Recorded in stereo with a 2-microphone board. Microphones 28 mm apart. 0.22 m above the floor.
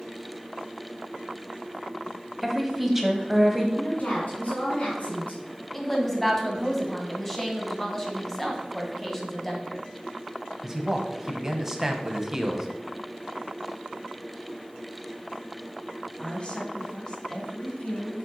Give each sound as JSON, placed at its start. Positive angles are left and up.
{"t": 2.4, "sound": "a woman speaking", "side_deg": -10, "distance_m": 1.0}
{"t": 3.8, "sound": "a woman speaking", "side_deg": 65, "distance_m": 3.0}
{"t": 5.7, "sound": "a woman speaking", "side_deg": 15, "distance_m": 1.5}
{"t": 10.6, "sound": "a man speaking", "side_deg": -20, "distance_m": 1.1}
{"t": 16.2, "sound": "a woman speaking", "side_deg": 35, "distance_m": 1.7}